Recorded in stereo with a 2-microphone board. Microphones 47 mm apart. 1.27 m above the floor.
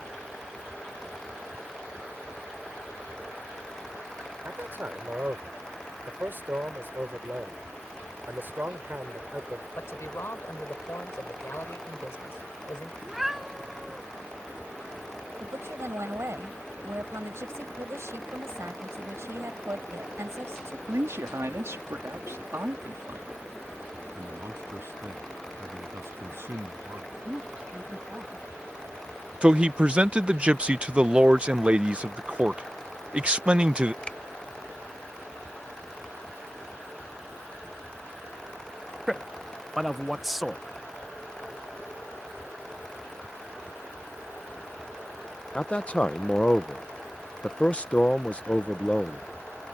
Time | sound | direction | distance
4.4 | a man speaking | 45° right (ahead or behind) | ?
9.8 | a man speaking | 65° left (ahead or behind) | ?
13.0 | a cat meowing | 5° right (ahead or behind) | ?
15.4 | a woman speaking | 70° right (ahead or behind) | ?
20.9 | a man speaking | 80° right | ?
24.1 | a man speaking | 60° right (ahead or behind) | ?
27.1 | a woman speaking | 25° right (ahead or behind) | ?
29.4 | a man speaking | 25° right (ahead or behind) | ?
34.0 | a finger snap | 20° left (ahead or behind) | ?
39.1 | a man speaking | 5° right (ahead or behind) | ?
45.5 | a man speaking | 25° left (ahead or behind) | ?